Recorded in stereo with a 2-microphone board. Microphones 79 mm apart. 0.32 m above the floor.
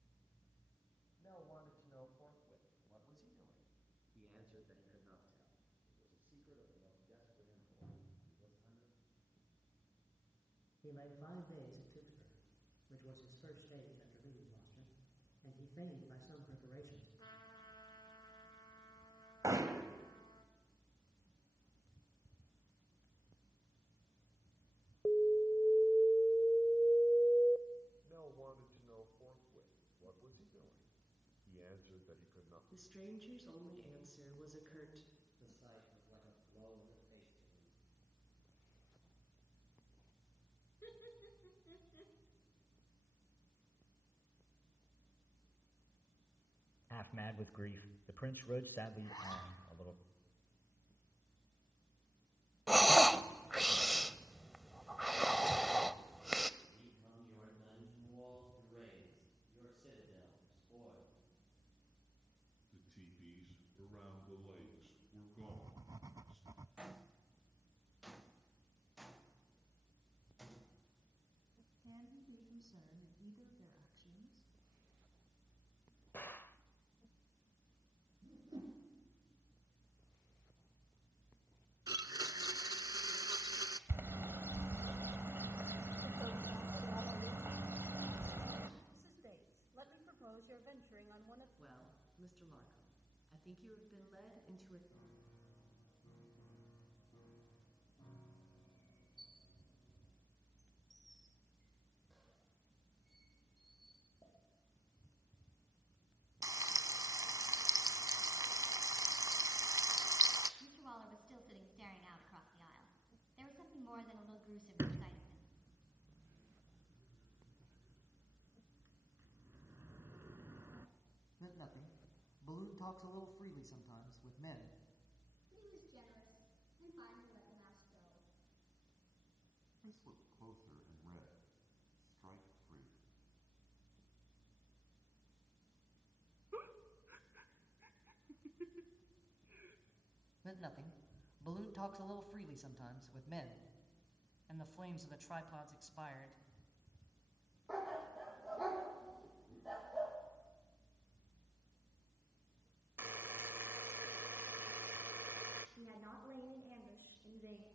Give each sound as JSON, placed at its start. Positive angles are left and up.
{"t": 1.2, "sound": "a man speaking", "side_deg": 50, "distance_m": 2.5}
{"t": 7.8, "sound": "a cupboard door", "side_deg": 40, "distance_m": 8.0}
{"t": 10.8, "sound": "a man speaking", "side_deg": 45, "distance_m": 6.0}
{"t": 17.2, "sound": "a trumpet", "side_deg": 75, "distance_m": 1.5}
{"t": 19.4, "sound": "hammering", "side_deg": -50, "distance_m": 1.7}
{"t": 25.1, "sound": "an alarm", "side_deg": 15, "distance_m": 0.6}
{"t": 28.0, "sound": "a man speaking", "side_deg": -30, "distance_m": 1.5}
{"t": 32.7, "sound": "a woman speaking", "side_deg": 10, "distance_m": 4.5}
{"t": 35.4, "sound": "a man speaking", "side_deg": -50, "distance_m": 5.0}
{"t": 40.8, "sound": "laughter", "side_deg": 25, "distance_m": 3.5}
{"t": 46.9, "sound": "a man speaking", "side_deg": 25, "distance_m": 1.0}
{"t": 48.9, "sound": "a zipper", "side_deg": 60, "distance_m": 2.5}
{"t": 52.7, "sound": "breathing", "side_deg": 0, "distance_m": 0.7}
{"t": 56.6, "sound": "a man speaking", "side_deg": 0, "distance_m": 9.0}
{"t": 62.7, "sound": "a man speaking", "side_deg": 10, "distance_m": 4.5}
{"t": 65.4, "sound": "writing", "side_deg": -55, "distance_m": 0.5}
{"t": 66.8, "sound": "footsteps", "side_deg": -10, "distance_m": 1.5}
{"t": 71.8, "sound": "a woman speaking", "side_deg": -55, "distance_m": 2.5}
{"t": 76.1, "sound": "a gunshot", "side_deg": 25, "distance_m": 0.6}
{"t": 78.2, "sound": "a whoosh", "side_deg": -65, "distance_m": 5.0}
{"t": 81.9, "sound": "a blender", "side_deg": -60, "distance_m": 0.6}
{"t": 83.9, "sound": "a bird", "side_deg": -35, "distance_m": 1.4}
{"t": 88.9, "sound": "a woman speaking", "side_deg": -40, "distance_m": 1.8}
{"t": 91.6, "sound": "a woman speaking", "side_deg": -5, "distance_m": 4.0}
{"t": 94.9, "sound": "a piano", "side_deg": 75, "distance_m": 7.0}
{"t": 99.2, "sound": "a squeak", "side_deg": 5, "distance_m": 4.5}
{"t": 104.2, "sound": "a pop", "side_deg": 45, "distance_m": 8.0}
{"t": 106.4, "sound": "frying", "side_deg": -50, "distance_m": 0.7}
{"t": 110.6, "sound": "a woman speaking", "side_deg": -10, "distance_m": 2.5}
{"t": 114.8, "sound": "a sliding door", "side_deg": -35, "distance_m": 0.9}
{"t": 121.4, "sound": "a man speaking", "side_deg": 50, "distance_m": 2.0}
{"t": 125.5, "sound": "a woman speaking", "side_deg": -70, "distance_m": 4.5}
{"t": 129.8, "sound": "a man speaking", "side_deg": -45, "distance_m": 2.0}
{"t": 136.5, "sound": "a giggle", "side_deg": -25, "distance_m": 1.1}
{"t": 140.4, "sound": "a man speaking", "side_deg": 10, "distance_m": 1.8}
{"t": 144.5, "sound": "a man speaking", "side_deg": 5, "distance_m": 1.6}
{"t": 147.7, "sound": "a dog barking", "side_deg": 0, "distance_m": 5.0}
{"t": 153.0, "sound": "a buzzer", "side_deg": -30, "distance_m": 0.6}
{"t": 155.8, "sound": "a woman speaking", "side_deg": -30, "distance_m": 4.0}